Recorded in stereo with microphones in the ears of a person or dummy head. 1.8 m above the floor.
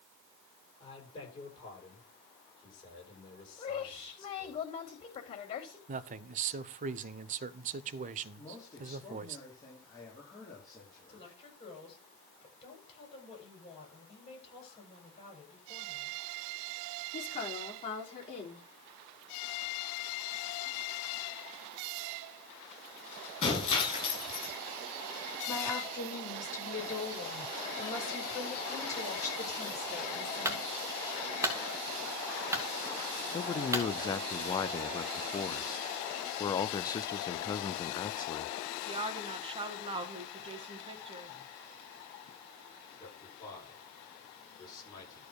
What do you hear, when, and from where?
0.8 s a man speaking: 25° left (ahead or behind), 8 m
3.6 s a woman speaking: 30° left (ahead or behind), 2.5 m
5.9 s a man speaking: 45° right (ahead or behind), 0.6 m
8.4 s a man speaking: 15° left (ahead or behind), 5 m
11.1 s a woman speaking: 30° left (ahead or behind), 7 m
17.1 s a woman speaking: 35° left (ahead or behind), 4.5 m
23.4 s breaking glass: 30° left (ahead or behind), 8 m
25.5 s a woman speaking: 15° left (ahead or behind), 8 m
30.4 s a clunk: 10° right (ahead or behind), 1.5 m
33.3 s a man speaking: 25° left (ahead or behind), 0.7 m
38.9 s a woman speaking: 25° right (ahead or behind), 1.4 m
43.0 s a man speaking: 20° left (ahead or behind), 7.5 m